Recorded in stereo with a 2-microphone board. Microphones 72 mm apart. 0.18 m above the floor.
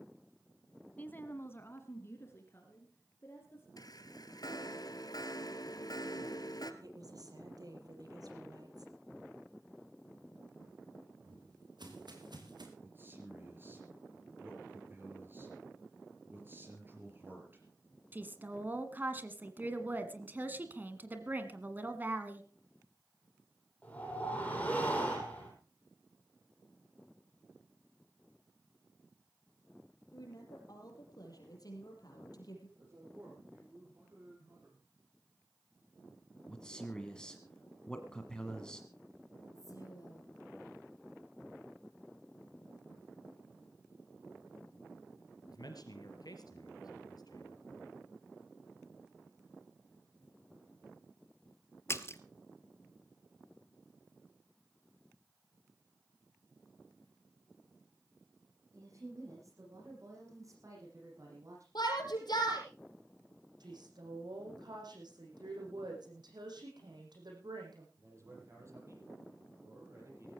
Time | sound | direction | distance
1.0 | a woman speaking | 25° left (ahead or behind) | 1.4 m
3.8 | a chime | 65° left (ahead or behind) | 1.3 m
6.8 | a woman speaking | 60° right (ahead or behind) | 4.5 m
11.2 | footsteps | 85° right | 6 m
12.8 | a man speaking | 30° right (ahead or behind) | 4 m
18.1 | a woman speaking | 25° right (ahead or behind) | 1.5 m
23.8 | a whoosh | 20° left (ahead or behind) | 7 m
30.1 | a woman speaking | 60° left (ahead or behind) | 5 m
32.8 | a man speaking | 35° right (ahead or behind) | 6 m
36.5 | a man speaking | 10° left (ahead or behind) | 1.3 m
39.5 | a woman speaking | 55° left (ahead or behind) | 5.5 m
45.5 | a man speaking | 65° left (ahead or behind) | 3 m
51.9 | a splash | 40° left (ahead or behind) | 1.0 m
58.7 | a woman speaking | 50° right (ahead or behind) | 9.5 m
61.8 | a shout | 70° left (ahead or behind) | 5.5 m
63.6 | a woman speaking | 80° right | 8 m
68.0 | a man speaking | 40° right (ahead or behind) | 7 m